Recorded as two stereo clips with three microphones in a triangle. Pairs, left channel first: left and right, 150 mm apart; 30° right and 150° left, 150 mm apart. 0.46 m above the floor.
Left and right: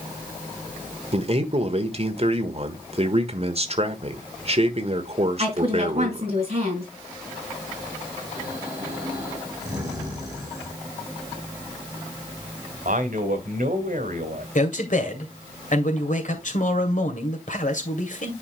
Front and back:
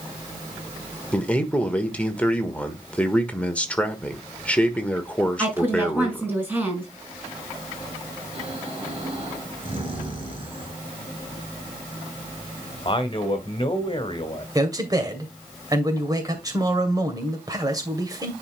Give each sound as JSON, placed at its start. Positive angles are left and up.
{"t": 1.1, "sound": "a man speaking", "azimuth_deg": -110, "distance_m": 1.5}
{"t": 5.4, "sound": "a woman speaking", "azimuth_deg": -135, "distance_m": 5.0}
{"t": 8.3, "sound": "snoring", "azimuth_deg": -155, "distance_m": 4.0}
{"t": 12.8, "sound": "a man speaking", "azimuth_deg": -80, "distance_m": 1.8}
{"t": 14.6, "sound": "a man speaking", "azimuth_deg": 90, "distance_m": 2.0}